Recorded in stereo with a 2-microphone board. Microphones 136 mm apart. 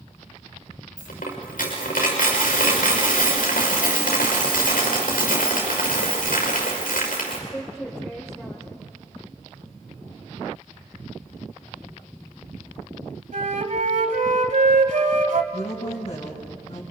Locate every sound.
1.0 s a dropped coin: 80° left, 5.5 m
7.5 s a woman speaking: 10° left (ahead or behind), 2.5 m
13.3 s a flute: 70° right (ahead or behind), 1.2 m
15.5 s a woman speaking: 55° left (ahead or behind), 3.5 m